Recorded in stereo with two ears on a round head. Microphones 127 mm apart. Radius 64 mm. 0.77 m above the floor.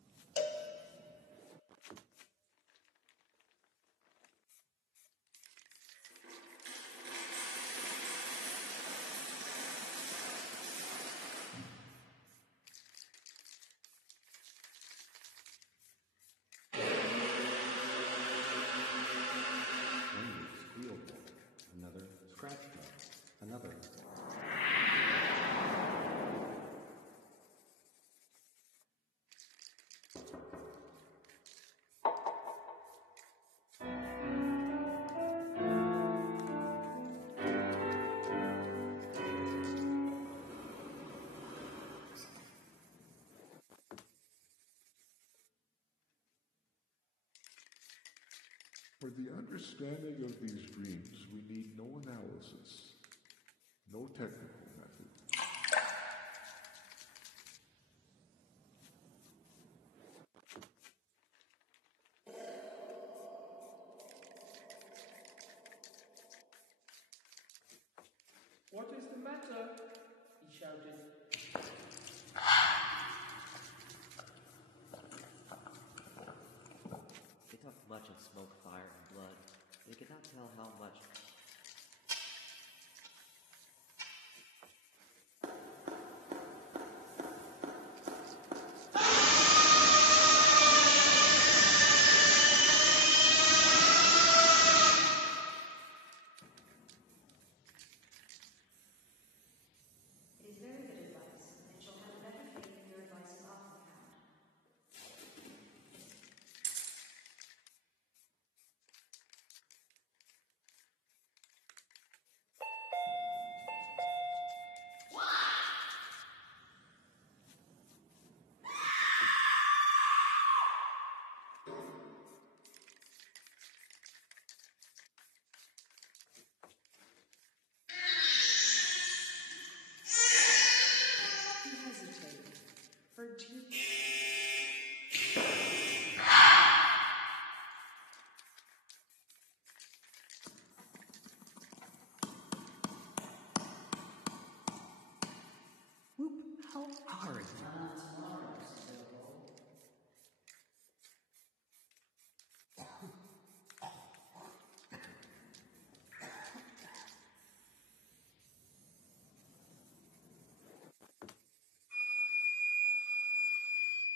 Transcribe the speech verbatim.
Another scratch pad, another. For the understanding of these dreams, we need no analysis, no technical method. What is the matter? He shouted. They talked much of smoke, fire, and blood. They could not tell how much. It is very good advice, and shall have better faith in your advice is often found. For two Whoop, how are you?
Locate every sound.
0.4 s a cowbell: 50° left (ahead or behind), 0.9 m
5.9 s a dropped coin: 80° right, 4 m
11.5 s a cupboard door: 75° right (ahead or behind), 5.5 m
16.7 s a blender: 50° right (ahead or behind), 3.5 m
20.1 s a man speaking: 30° right (ahead or behind), 0.9 m
24.0 s a whoosh: 65° left (ahead or behind), 1.8 m
30.1 s knocking: 5° left (ahead or behind), 1.5 m
32.0 s tapping: 30° left (ahead or behind), 0.5 m
33.8 s a piano: 55° right (ahead or behind), 2 m
40.2 s writing: 20° right (ahead or behind), 2.5 m
42.1 s whispering: 30° right (ahead or behind), 0.7 m
49.0 s a man speaking: 30° left (ahead or behind), 0.6 m
55.3 s dripping: 50° left (ahead or behind), 0.7 m
62.3 s an explosion: 10° right (ahead or behind), 1.3 m
68.7 s a woman speaking: 55° right (ahead or behind), 1.5 m
71.3 s a pop: 30° left (ahead or behind), 0.6 m
77.5 s a man speaking: 35° left (ahead or behind), 0.5 m
81.2 s ticking: 20° right (ahead or behind), 0.9 m
85.4 s dripping: 45° right (ahead or behind), 1.1 m
88.9 s a scream: 45° right (ahead or behind), 4 m
100.4 s a woman speaking: 5° right (ahead or behind), 2.5 m
104.7 s tape being pulled: 55° left (ahead or behind), 2.5 m
106.6 s a camera shutter: 80° right, 0.9 m
112.6 s a chime: 20° right (ahead or behind), 0.7 m
115.1 s a shout: 25° left (ahead or behind), 3 m
118.6 s a scream: 45° right (ahead or behind), 2.5 m
121.7 s dishes clattering: 85° left, 5.5 m
127.9 s a baby crying: 70° left (ahead or behind), 2.5 m
131.6 s a woman speaking: centre (ahead or behind), 1.3 m
133.7 s an alarm: 45° right (ahead or behind), 2.5 m
135.1 s a pop: 65° left (ahead or behind), 4.5 m
140.5 s typing on a keyboard: 30° left (ahead or behind), 0.5 m
146.2 s a man speaking: 15° right (ahead or behind), 0.7 m
147.5 s a man speaking: 80° right, 4.5 m
152.8 s throat clearing: 20° right (ahead or behind), 0.8 m
156.1 s dripping: 70° left (ahead or behind), 5 m
161.9 s a flute: 10° right (ahead or behind), 0.9 m